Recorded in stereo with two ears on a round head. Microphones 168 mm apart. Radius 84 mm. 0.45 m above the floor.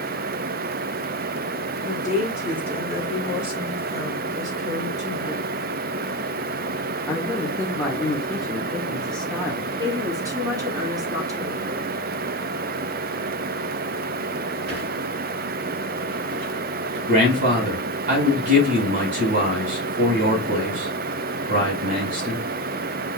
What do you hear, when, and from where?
1.9 s a woman speaking: centre (ahead or behind), 1.6 m; by 5.5 s 40° right (ahead or behind), 2.5 m
7.1 s a man speaking: 5° left (ahead or behind), 0.9 m
9.8 s a woman speaking: 20° right (ahead or behind), 1.2 m
14.7 s a sliding door: 55° right (ahead or behind), 3.5 m
17.1 s a man speaking: 45° right (ahead or behind), 3 m